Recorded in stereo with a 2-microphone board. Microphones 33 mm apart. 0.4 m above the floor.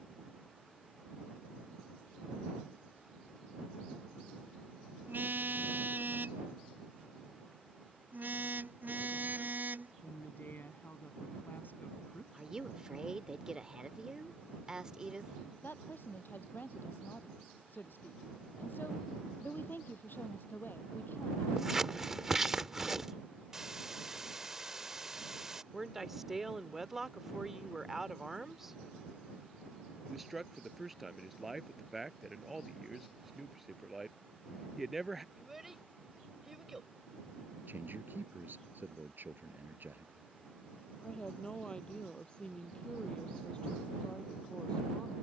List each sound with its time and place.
5.1 s a car horn: 75° right (ahead or behind); by 9.9 s 60° right (ahead or behind)
10.0 s a woman speaking: 70° left (ahead or behind)
12.3 s a woman speaking: 25° right (ahead or behind)
15.6 s a woman speaking: 80° left
21.6 s scissors: 15° right (ahead or behind)
23.5 s a hiss: 15° right (ahead or behind)
25.7 s a woman speaking: 10° right (ahead or behind)
30.1 s a man speaking: 5° right (ahead or behind)
35.4 s a child speaking: 10° right (ahead or behind)
37.7 s a man speaking: 75° right (ahead or behind)
41.0 s a woman speaking: 25° left (ahead or behind)